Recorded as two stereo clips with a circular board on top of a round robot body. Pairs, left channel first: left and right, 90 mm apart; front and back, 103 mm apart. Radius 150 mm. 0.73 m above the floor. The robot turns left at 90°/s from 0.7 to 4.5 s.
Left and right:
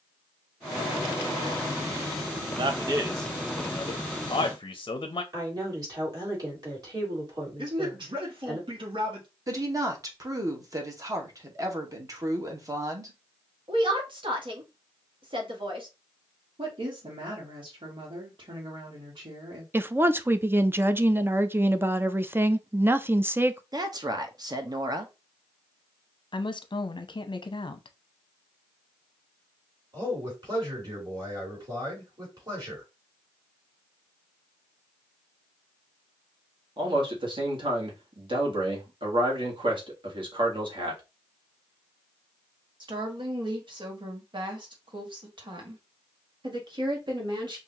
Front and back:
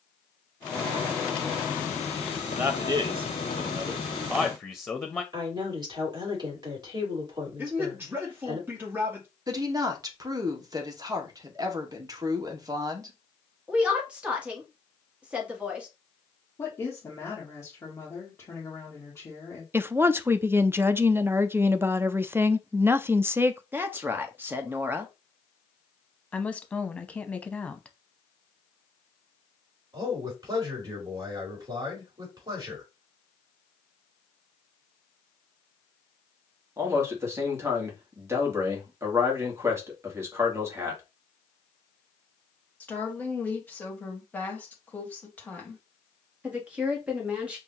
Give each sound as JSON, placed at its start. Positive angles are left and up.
{"t": 2.6, "sound": "a man speaking", "azimuth_deg": -120, "distance_m": 0.8}
{"t": 5.3, "sound": "a woman speaking", "azimuth_deg": -135, "distance_m": 3.0}
{"t": 7.6, "sound": "a man speaking", "azimuth_deg": -110, "distance_m": 1.8}
{"t": 9.5, "sound": "a woman speaking", "azimuth_deg": -130, "distance_m": 1.4}
{"t": 13.7, "sound": "a woman speaking", "azimuth_deg": -100, "distance_m": 1.7}
{"t": 16.6, "sound": "a woman speaking", "azimuth_deg": -65, "distance_m": 1.5}
{"t": 19.7, "sound": "a woman speaking", "azimuth_deg": -130, "distance_m": 0.6}
{"t": 23.7, "sound": "a woman speaking", "azimuth_deg": -115, "distance_m": 1.1}
{"t": 26.3, "sound": "a woman speaking", "azimuth_deg": 75, "distance_m": 0.9}
{"t": 29.9, "sound": "a man speaking", "azimuth_deg": -130, "distance_m": 4.0}
{"t": 36.8, "sound": "a man speaking", "azimuth_deg": -115, "distance_m": 1.7}
{"t": 42.8, "sound": "a woman speaking", "azimuth_deg": -75, "distance_m": 1.9}
{"t": 46.4, "sound": "a woman speaking", "azimuth_deg": -105, "distance_m": 1.8}